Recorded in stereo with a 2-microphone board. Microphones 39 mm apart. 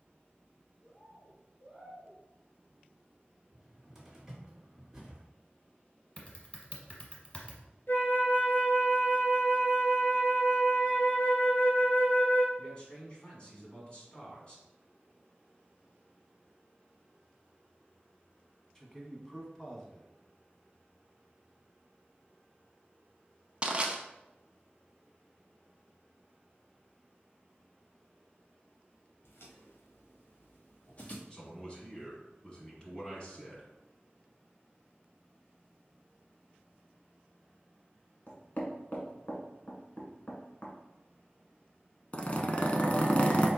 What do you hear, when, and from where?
0.8 s a bird: 5° right (ahead or behind), 1.8 m
3.5 s a cupboard door: 10° right (ahead or behind), 1.6 m
6.2 s typing on a keyboard: 30° left (ahead or behind), 0.9 m
7.9 s a flute: 70° left (ahead or behind), 0.8 m
12.6 s a man speaking: 25° left (ahead or behind), 1.6 m
18.8 s a man speaking: 10° left (ahead or behind), 1.1 m
23.6 s crushing: 30° right (ahead or behind), 0.7 m
29.2 s footsteps: 85° left, 1.3 m; by 31.2 s 35° left (ahead or behind), 1.4 m
31.3 s a man speaking: 25° left (ahead or behind), 1.0 m
38.3 s knocking: 45° left (ahead or behind), 1.3 m
42.1 s a zipper: 35° left (ahead or behind), 0.5 m